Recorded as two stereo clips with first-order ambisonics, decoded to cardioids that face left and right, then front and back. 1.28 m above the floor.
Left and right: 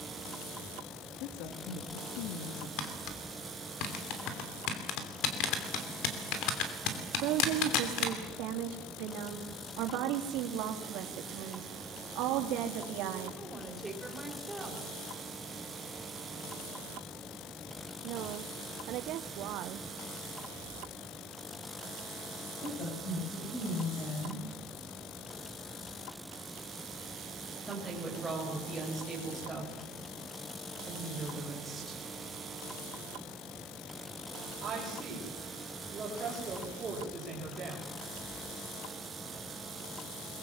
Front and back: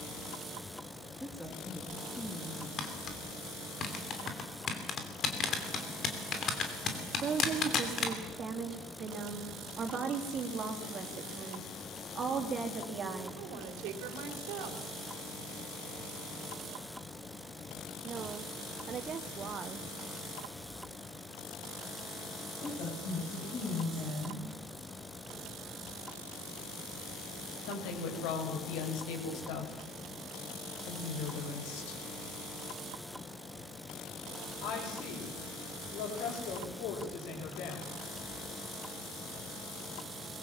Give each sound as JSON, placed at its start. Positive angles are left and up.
{"t": 1.2, "sound": "a woman speaking", "azimuth_deg": 85, "distance_m": 2.5}
{"t": 2.8, "sound": "tapping", "azimuth_deg": 60, "distance_m": 3.0}
{"t": 7.2, "sound": "a woman speaking", "azimuth_deg": -115, "distance_m": 3.0}
{"t": 13.4, "sound": "a woman speaking", "azimuth_deg": -170, "distance_m": 3.5}
{"t": 18.0, "sound": "a woman speaking", "azimuth_deg": -120, "distance_m": 0.8}
{"t": 22.6, "sound": "a woman speaking", "azimuth_deg": 40, "distance_m": 9.0}
{"t": 27.6, "sound": "a woman speaking", "azimuth_deg": -10, "distance_m": 6.5}
{"t": 34.6, "sound": "a woman speaking", "azimuth_deg": -25, "distance_m": 6.5}